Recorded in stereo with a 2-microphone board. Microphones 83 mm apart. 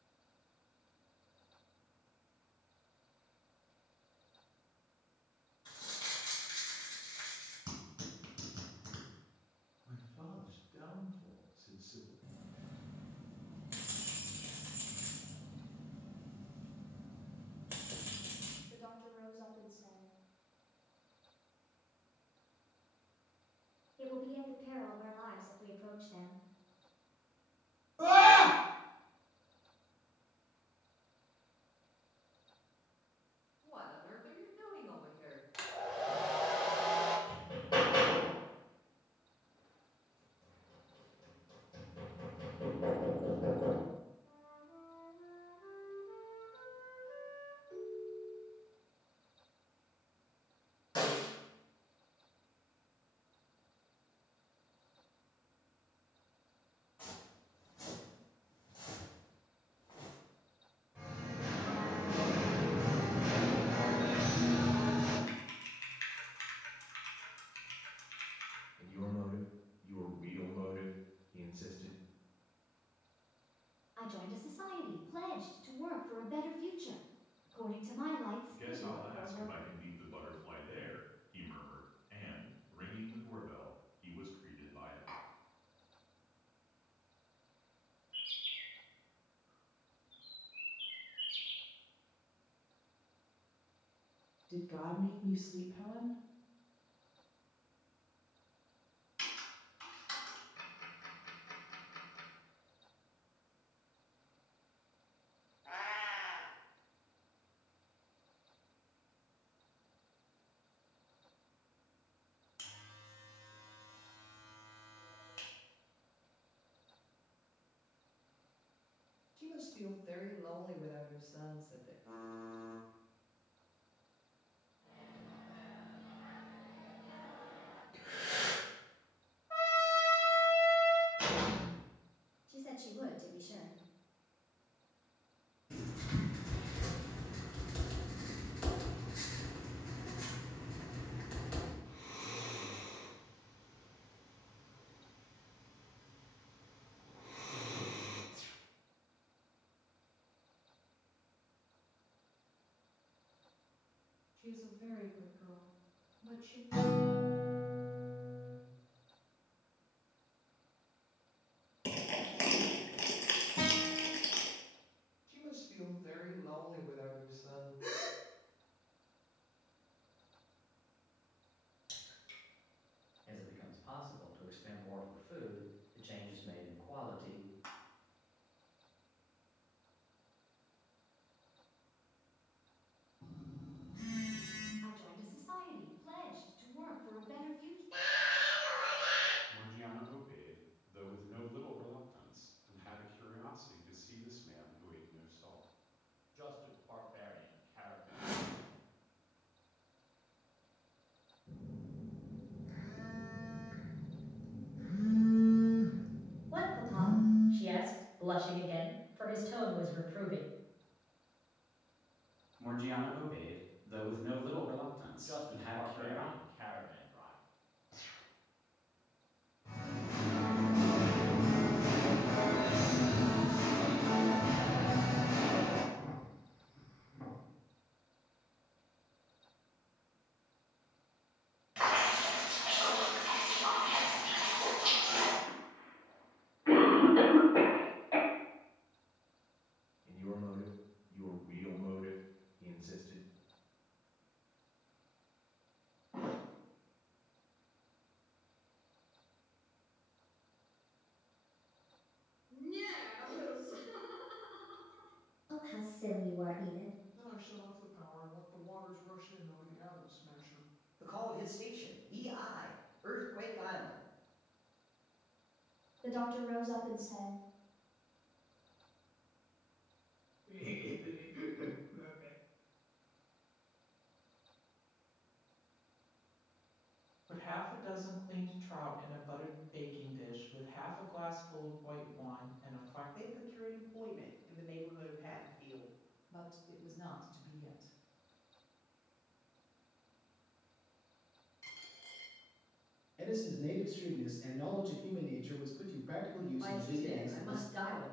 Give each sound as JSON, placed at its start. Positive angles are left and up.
{"t": 5.7, "sound": "crumpling", "side_deg": 65, "distance_m": 2.0}
{"t": 7.7, "sound": "tearing paper", "side_deg": -55, "distance_m": 1.8}
{"t": 9.8, "sound": "a man speaking", "side_deg": 10, "distance_m": 1.6}
{"t": 12.2, "sound": "keys jangling", "side_deg": -30, "distance_m": 0.6}
{"t": 18.7, "sound": "a woman speaking", "side_deg": 25, "distance_m": 1.2}
{"t": 24.0, "sound": "a woman speaking", "side_deg": 20, "distance_m": 1.1}
{"t": 28.0, "sound": "a scream", "side_deg": -30, "distance_m": 1.6}
{"t": 33.6, "sound": "a woman speaking", "side_deg": 20, "distance_m": 1.2}
{"t": 35.5, "sound": "a hair dryer", "side_deg": 0, "distance_m": 0.7}
{"t": 37.3, "sound": "hammering", "side_deg": 65, "distance_m": 2.0}
{"t": 44.2, "sound": "a flute", "side_deg": 70, "distance_m": 0.8}
{"t": 47.7, "sound": "a ringtone", "side_deg": -50, "distance_m": 1.0}
{"t": 51.0, "sound": "a snare drum", "side_deg": 75, "distance_m": 1.9}
{"t": 57.0, "sound": "footsteps", "side_deg": 25, "distance_m": 1.4}
{"t": 61.0, "sound": "singing", "side_deg": -15, "distance_m": 1.4}
{"t": 65.3, "sound": "typing on a keyboard", "side_deg": 45, "distance_m": 0.8}
{"t": 68.8, "sound": "a man speaking", "side_deg": 15, "distance_m": 0.9}
{"t": 74.0, "sound": "a woman speaking", "side_deg": 10, "distance_m": 0.9}
{"t": 78.5, "sound": "a man speaking", "side_deg": 15, "distance_m": 1.5}
{"t": 85.1, "sound": "tapping", "side_deg": 15, "distance_m": 1.7}
{"t": 88.1, "sound": "a bird", "side_deg": -20, "distance_m": 1.8}
{"t": 94.5, "sound": "a woman speaking", "side_deg": 20, "distance_m": 1.0}
{"t": 99.2, "sound": "typing on a keyboard", "side_deg": 10, "distance_m": 1.9}
{"t": 100.6, "sound": "ticking", "side_deg": 45, "distance_m": 0.5}
{"t": 105.7, "sound": "a cat meowing", "side_deg": 20, "distance_m": 0.5}
{"t": 112.6, "sound": "a buzzer", "side_deg": 40, "distance_m": 0.6}
{"t": 119.4, "sound": "a woman speaking", "side_deg": 10, "distance_m": 1.0}
{"t": 122.0, "sound": "typing on a keyboard", "side_deg": -30, "distance_m": 1.1}
{"t": 124.8, "sound": "a microwave", "side_deg": 65, "distance_m": 1.8}
{"t": 127.9, "sound": "breathing", "side_deg": 10, "distance_m": 1.7}
{"t": 129.5, "sound": "a trumpet", "side_deg": 35, "distance_m": 0.8}
{"t": 131.2, "sound": "a door slam", "side_deg": -20, "distance_m": 0.8}
{"t": 132.5, "sound": "a woman speaking", "side_deg": 25, "distance_m": 1.0}
{"t": 135.7, "sound": "writing", "side_deg": 15, "distance_m": 1.7}
{"t": 141.8, "sound": "snoring", "side_deg": 30, "distance_m": 1.6}
{"t": 148.3, "sound": "a gunshot", "side_deg": 65, "distance_m": 1.5}
{"t": 154.4, "sound": "a woman speaking", "side_deg": -30, "distance_m": 1.5}
{"t": 156.7, "sound": "a guitar", "side_deg": 40, "distance_m": 1.3}
{"t": 161.8, "sound": "crushing", "side_deg": 30, "distance_m": 0.7}
{"t": 163.6, "sound": "a guitar", "side_deg": 70, "distance_m": 1.9}
{"t": 165.3, "sound": "a woman speaking", "side_deg": 35, "distance_m": 1.5}
{"t": 167.8, "sound": "a gasp", "side_deg": 25, "distance_m": 1.2}
{"t": 171.9, "sound": "a crack", "side_deg": 55, "distance_m": 1.6}
{"t": 173.3, "sound": "a man speaking", "side_deg": 20, "distance_m": 1.6}
{"t": 177.6, "sound": "crushing", "side_deg": 30, "distance_m": 1.3}
{"t": 183.2, "sound": "a phone buzzing", "side_deg": 60, "distance_m": 0.7}
{"t": 184.8, "sound": "a woman speaking", "side_deg": 15, "distance_m": 1.4}
{"t": 187.9, "sound": "a shout", "side_deg": -5, "distance_m": 1.2}
{"t": 189.5, "sound": "a man speaking", "side_deg": -35, "distance_m": 1.2}
{"t": 196.3, "sound": "a man speaking", "side_deg": -40, "distance_m": 1.6}
{"t": 198.1, "sound": "a whoosh", "side_deg": -20, "distance_m": 0.8}
{"t": 201.5, "sound": "a phone buzzing", "side_deg": 35, "distance_m": 0.7}
{"t": 206.5, "sound": "a woman speaking", "side_deg": -20, "distance_m": 1.6}
{"t": 212.6, "sound": "a man speaking", "side_deg": -30, "distance_m": 1.5}
{"t": 215.2, "sound": "a man speaking", "side_deg": -30, "distance_m": 1.2}
{"t": 217.9, "sound": "a gunshot", "side_deg": 45, "distance_m": 0.8}
{"t": 219.7, "sound": "singing", "side_deg": 40, "distance_m": 1.5}
{"t": 225.9, "sound": "a crack", "side_deg": 25, "distance_m": 1.7}
{"t": 231.8, "sound": "dripping", "side_deg": -15, "distance_m": 0.9}
{"t": 235.5, "sound": "a cough", "side_deg": 55, "distance_m": 1.8}
{"t": 240.1, "sound": "a man speaking", "side_deg": 15, "distance_m": 0.9}
{"t": 246.1, "sound": "a thud", "side_deg": -15, "distance_m": 0.7}
{"t": 252.5, "sound": "laughter", "side_deg": -15, "distance_m": 1.1}
{"t": 255.5, "sound": "a woman speaking", "side_deg": 25, "distance_m": 1.4}
{"t": 257.1, "sound": "a woman speaking", "side_deg": 50, "distance_m": 1.9}
{"t": 261.0, "sound": "a man speaking", "side_deg": -30, "distance_m": 1.1}
{"t": 266.0, "sound": "a woman speaking", "side_deg": -20, "distance_m": 1.5}
{"t": 270.5, "sound": "laughter", "side_deg": -20, "distance_m": 1.2}
{"t": 277.3, "sound": "a woman speaking", "side_deg": 40, "distance_m": 1.4}
{"t": 283.1, "sound": "a woman speaking", "side_deg": 20, "distance_m": 1.2}
{"t": 286.3, "sound": "a woman speaking", "side_deg": 60, "distance_m": 1.7}
{"t": 291.6, "sound": "a dropped coin", "side_deg": 40, "distance_m": 0.7}
{"t": 293.2, "sound": "a man speaking", "side_deg": 10, "distance_m": 1.9}
{"t": 296.6, "sound": "a man speaking", "side_deg": -5, "distance_m": 1.4}